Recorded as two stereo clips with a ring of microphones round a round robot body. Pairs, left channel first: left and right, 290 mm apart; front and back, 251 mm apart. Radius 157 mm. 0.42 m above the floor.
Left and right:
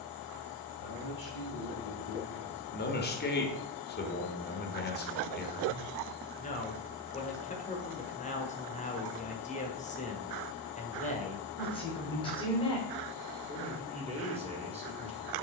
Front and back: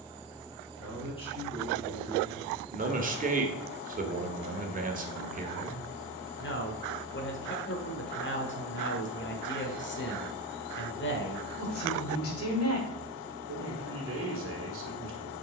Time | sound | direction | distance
0.8 | a man speaking | 70° left | 4.5 m
2.7 | a man speaking | 135° left | 1.8 m
6.4 | a man speaking | 30° left | 1.9 m
11.6 | a woman speaking | 20° left | 3 m
13.5 | a man speaking | 155° right | 2.5 m